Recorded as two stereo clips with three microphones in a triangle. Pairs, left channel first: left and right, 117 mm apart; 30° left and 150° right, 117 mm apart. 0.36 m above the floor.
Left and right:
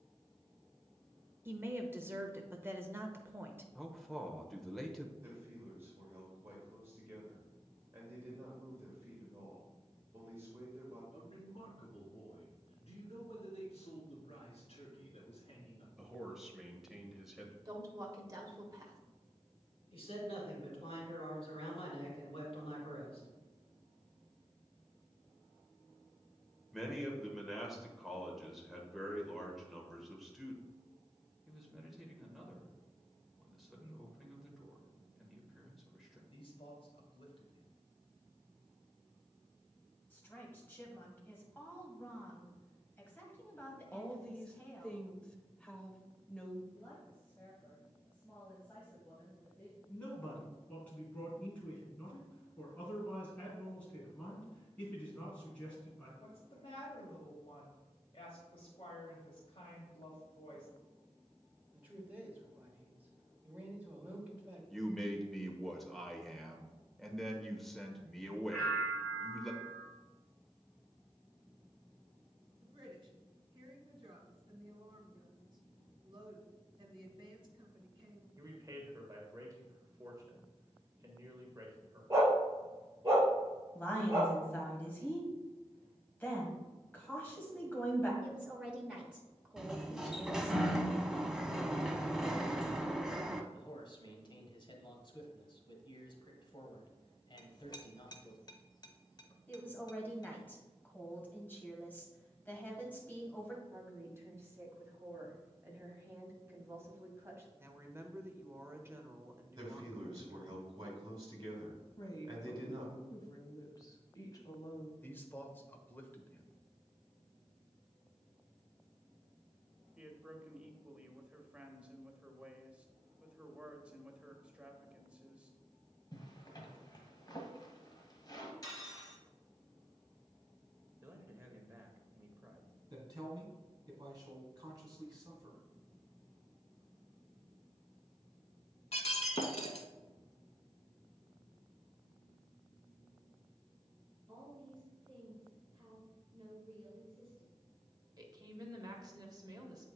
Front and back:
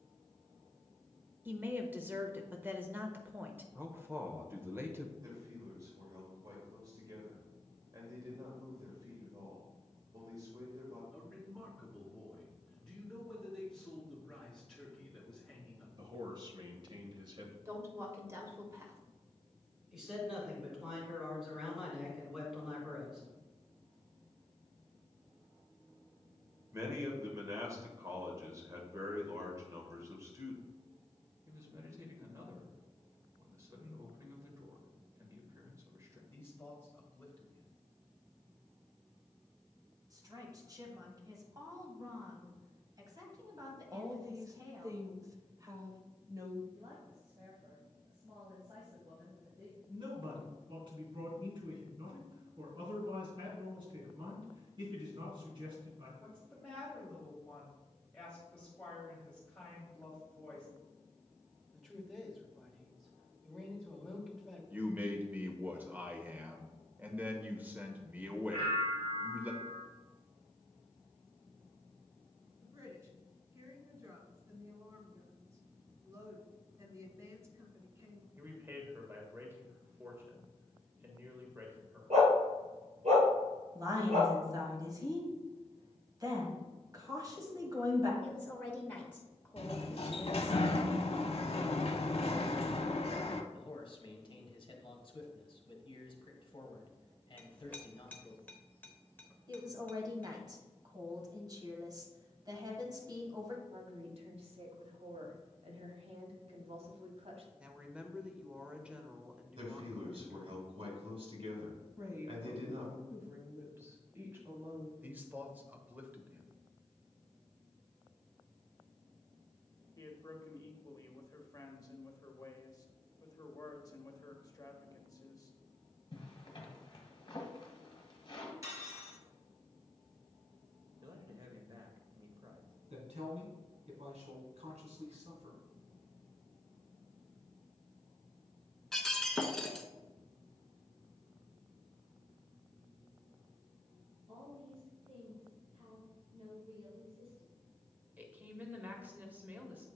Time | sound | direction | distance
1.4 | a woman speaking | 115° right | 0.8 m
3.8 | a man speaking | 175° left | 0.9 m
5.2 | a man speaking | 140° right | 1.4 m
11.1 | a man speaking | 120° left | 2.5 m
15.9 | a man speaking | 175° right | 1.3 m
17.6 | a woman speaking | 110° right | 1.4 m
19.9 | a man speaking | 125° left | 3 m
26.7 | a man speaking | straight behind | 1.3 m
31.5 | a man speaking | straight behind | 1.6 m
36.3 | a man speaking | 95° left | 2 m
40.1 | a woman speaking | 160° left | 2 m
43.9 | a woman speaking | 170° left | 1.1 m
46.7 | a woman speaking | 165° left | 2 m
49.9 | a man speaking | 165° left | 3 m
56.2 | a woman speaking | 110° left | 1.8 m
61.7 | a man speaking | 45° right | 1.3 m
64.7 | a man speaking | 175° left | 0.9 m
68.5 | a bell | 175° left | 3.5 m
72.6 | a woman speaking | 100° right | 1.7 m
78.4 | a man speaking | 105° right | 1.1 m
82.1 | a dog barking | 150° right | 3 m
83.8 | a woman speaking | 160° left | 2 m
88.2 | a woman speaking | 25° right | 1.1 m
89.6 | a sliding door | 5° right | 0.7 m
93.5 | a man speaking | 60° left | 1.4 m
97.4 | a clink | 95° left | 0.9 m
99.5 | a woman speaking | 160° left | 1.7 m
103.7 | a woman speaking | 155° right | 1.9 m
107.6 | a woman speaking | 85° right | 0.8 m
109.6 | a man speaking | 140° right | 2.0 m
112.0 | a woman speaking | 145° left | 1.8 m
115.0 | a man speaking | 150° left | 1.0 m
120.0 | a man speaking | 15° right | 1.1 m
126.1 | a zipper | 55° left | 1.4 m
128.6 | cutlery clinking | 150° left | 3 m
131.0 | a man speaking | 145° right | 1.0 m
132.9 | a man speaking | 145° right | 3 m
138.9 | breaking glass | 115° left | 0.7 m
144.3 | a woman speaking | 130° right | 2.5 m
148.2 | a woman speaking | 90° right | 1.2 m